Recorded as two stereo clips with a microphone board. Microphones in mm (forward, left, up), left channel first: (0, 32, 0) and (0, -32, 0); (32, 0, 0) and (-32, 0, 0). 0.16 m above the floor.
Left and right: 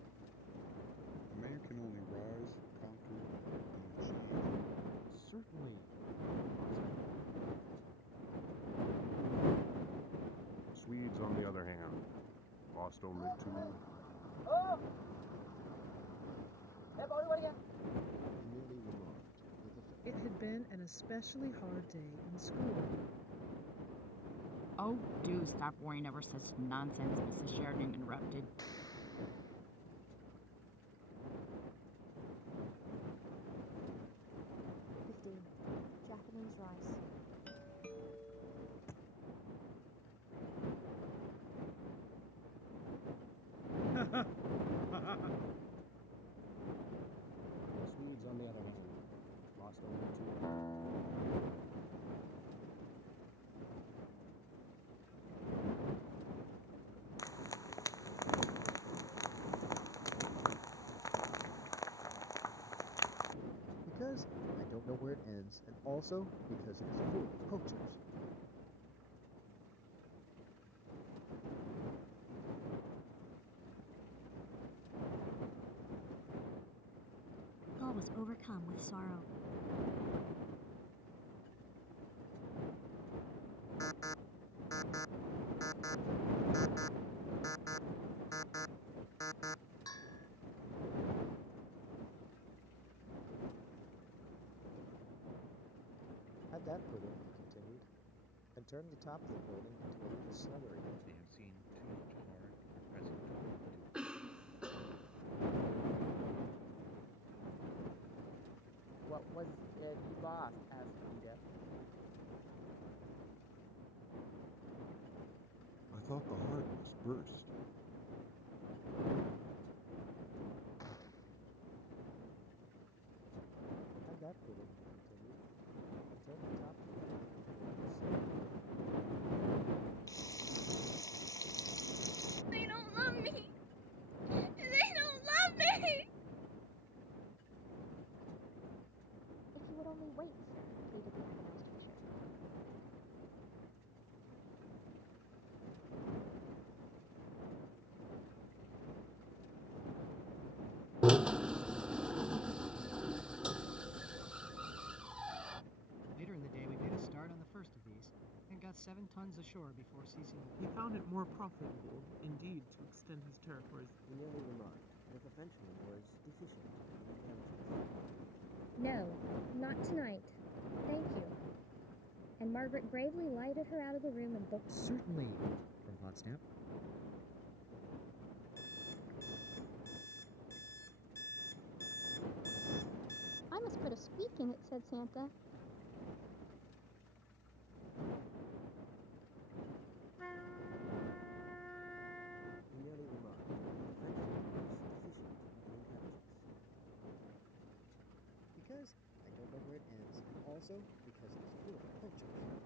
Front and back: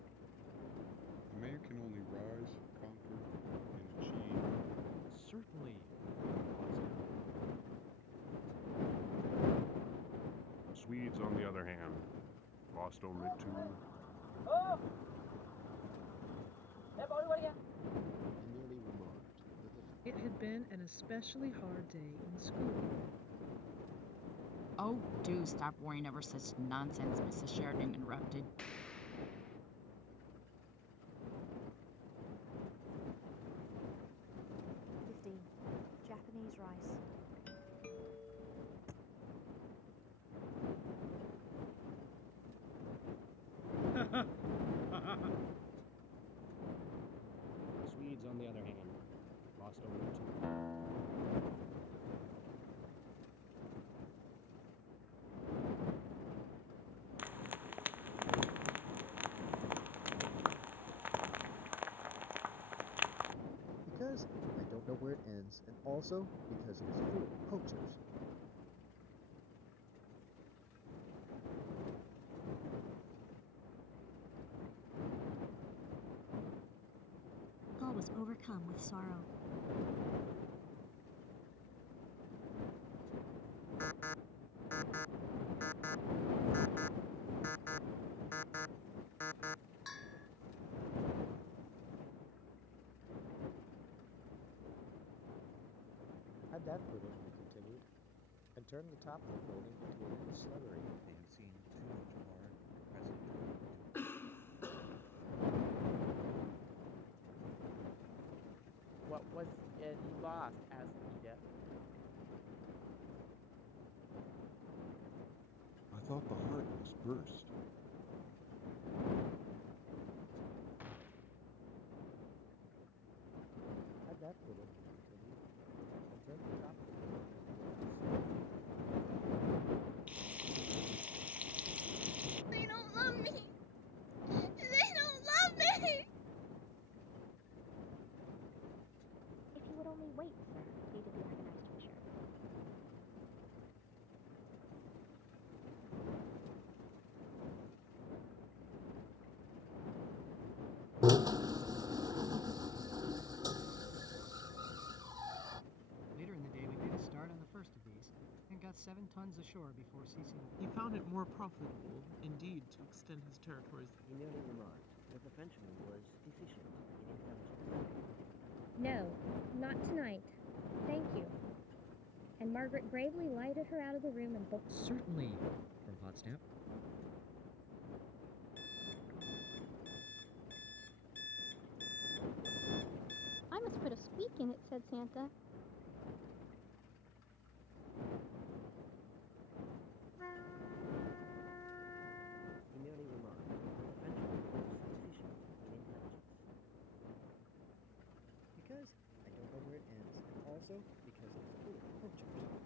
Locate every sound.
1.3 s a man speaking: 105° left; by 5.0 s 120° left
5.1 s a man speaking: 80° left
10.8 s a man speaking: 85° left
13.2 s a shout: 55° left
18.4 s a man speaking: 100° left
20.1 s a woman speaking: 115° left
24.8 s a woman speaking: 85° left
28.6 s an explosion: 80° left
35.1 s a woman speaking: 90° left
37.5 s a doorbell: 45° left
38.9 s a thud: 140° left
43.9 s laughter: 55° left
47.9 s a man speaking: 85° left
50.4 s a guitar: 110° left
57.2 s frying: 120° left
63.9 s a man speaking: 135° left
77.8 s a woman speaking: 50° left
83.8 s an alarm: 60° left
89.9 s a bell: 95° left
96.5 s a man speaking: 60° left
101.1 s a man speaking: 155° left
103.9 s a cough: 25° right
109.1 s a woman speaking: 95° left
115.9 s a man speaking: 50° left
120.8 s a gunshot: 120° left
124.1 s a man speaking: 120° left
130.1 s frying: 115° left
132.5 s crying: 30° right
139.6 s a woman speaking: 55° left
151.0 s a drill: 165° right
156.2 s a man speaking: 140° left
160.6 s a woman speaking: 90° right
164.1 s a man speaking: 70° left
168.8 s a woman speaking: 120° left
174.7 s a man speaking: 115° left
178.6 s an alarm clock: 60° left
183.5 s a woman speaking: 70° left
190.2 s a flute: 15° left
192.7 s a man speaking: 115° left
198.6 s a man speaking: 125° left